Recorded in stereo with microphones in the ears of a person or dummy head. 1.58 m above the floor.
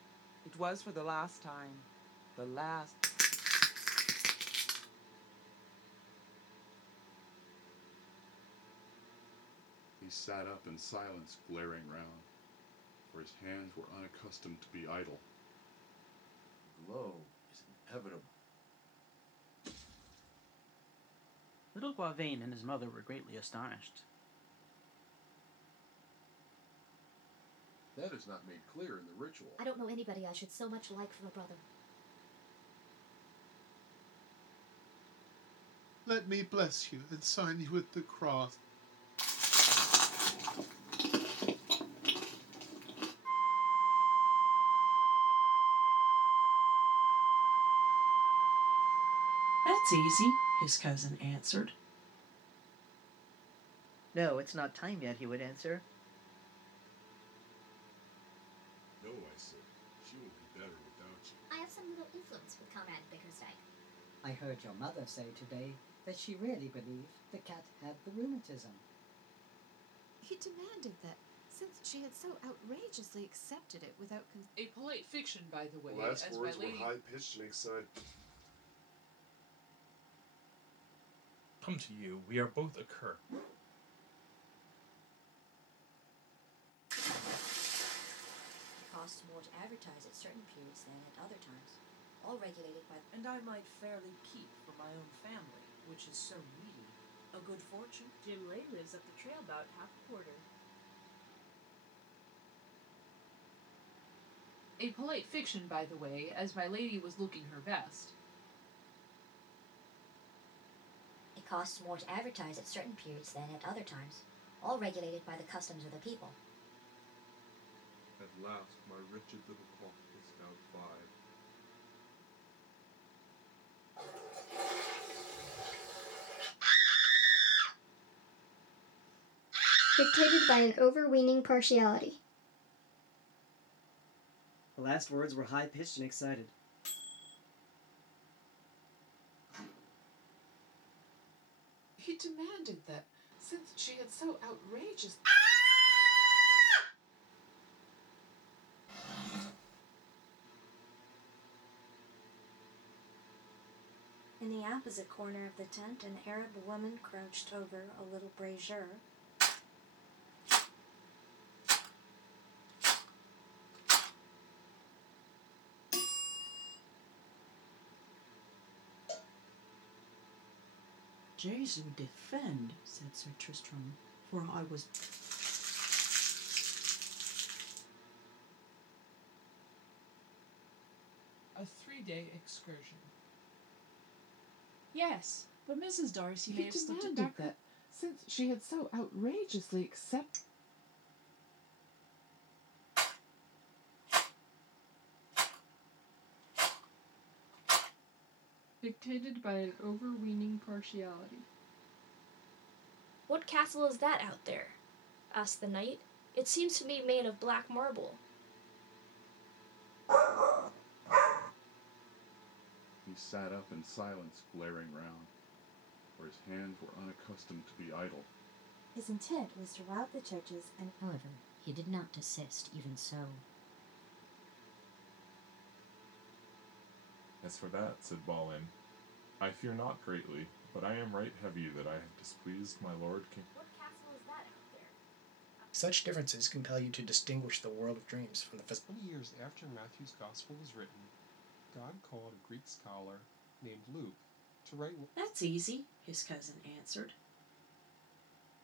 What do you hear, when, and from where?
0.5 s a woman speaking: centre (ahead or behind), 0.5 m
3.0 s a crack: 5° right (ahead or behind), 0.5 m
10.0 s a man speaking: 55° left (ahead or behind), 0.7 m
16.6 s a man speaking: 5° left (ahead or behind), 1.2 m
19.6 s a pop: 30° right (ahead or behind), 1.7 m
21.8 s a man speaking: 10° left (ahead or behind), 0.6 m
28.0 s a man speaking: 10° left (ahead or behind), 0.9 m
29.6 s a woman speaking: 50° right (ahead or behind), 1.2 m
36.1 s a man speaking: 60° right (ahead or behind), 0.8 m
39.2 s chewing: 10° left (ahead or behind), 1.1 m
43.2 s a flute: 5° left (ahead or behind), 0.6 m
49.6 s a woman speaking: 10° right (ahead or behind), 2.0 m
54.1 s a man speaking: 10° right (ahead or behind), 0.6 m
59.0 s a man speaking: 45° right (ahead or behind), 2.5 m
61.5 s a woman speaking: 55° right (ahead or behind), 1.6 m
64.2 s a man speaking: 20° right (ahead or behind), 1.6 m
70.2 s a woman speaking: 80° right, 0.7 m
74.6 s a woman speaking: 60° right (ahead or behind), 1.2 m
75.9 s a man speaking: 40° right (ahead or behind), 2 m
77.9 s a pop: 10° right (ahead or behind), 2 m
81.6 s a man speaking: 50° right (ahead or behind), 1.0 m
83.3 s a whoosh: 75° right (ahead or behind), 0.7 m
86.9 s a splash: 80° right, 1.2 m
88.8 s a woman speaking: 80° right, 1.4 m
93.1 s a woman speaking: 55° right (ahead or behind), 1.4 m
98.2 s a woman speaking: 45° right (ahead or behind), 1.5 m
104.8 s a woman speaking: 15° right (ahead or behind), 2.0 m
111.4 s a woman speaking: 5° right (ahead or behind), 1.9 m
118.2 s a man speaking: 55° right (ahead or behind), 1.1 m
124.0 s a toilet flushing: 10° right (ahead or behind), 1.9 m
126.6 s a scream: 55° right (ahead or behind), 1.3 m
130.0 s a woman speaking: 50° left (ahead or behind), 0.8 m
134.8 s a man speaking: 80° left, 0.7 m
136.8 s a microwave: 45° left (ahead or behind), 0.9 m
139.5 s a microwave: 5° right (ahead or behind), 1.4 m
142.0 s a woman speaking: 40° right (ahead or behind), 2 m
145.2 s a scream: 75° right (ahead or behind), 1.2 m
148.9 s a drawer: 5° left (ahead or behind), 2 m
154.4 s a woman speaking: 40° right (ahead or behind), 2.0 m
159.4 s a rattle: 70° right (ahead or behind), 1.1 m
165.9 s a bell: 25° left (ahead or behind), 0.8 m
169.1 s a cowbell: 30° left (ahead or behind), 1.1 m
171.4 s a woman speaking: 55° right (ahead or behind), 0.9 m
174.9 s crumpling: 50° right (ahead or behind), 0.8 m
181.6 s a woman speaking: 50° left (ahead or behind), 1.1 m
184.9 s a woman speaking: 60° right (ahead or behind), 0.7 m
186.5 s a woman speaking: 30° left (ahead or behind), 0.5 m
190.3 s a clink: 50° right (ahead or behind), 1.4 m
193.0 s a rattle: 35° right (ahead or behind), 2.5 m
198.8 s a woman speaking: 15° right (ahead or behind), 1.4 m
203.3 s a woman speaking: 45° right (ahead or behind), 0.9 m
210.1 s a shout: 65° right (ahead or behind), 0.6 m
213.1 s a man speaking: 30° left (ahead or behind), 0.6 m
218.9 s a woman speaking: 25° right (ahead or behind), 1.2 m
221.0 s a woman speaking: 45° right (ahead or behind), 1.2 m
227.4 s a man speaking: 80° right, 0.7 m
233.5 s a woman speaking: 15° left (ahead or behind), 1.9 m
235.7 s a man speaking: 55° right (ahead or behind), 1.1 m
238.9 s a man speaking: 25° left (ahead or behind), 0.8 m
245.2 s a woman speaking: 45° right (ahead or behind), 1.7 m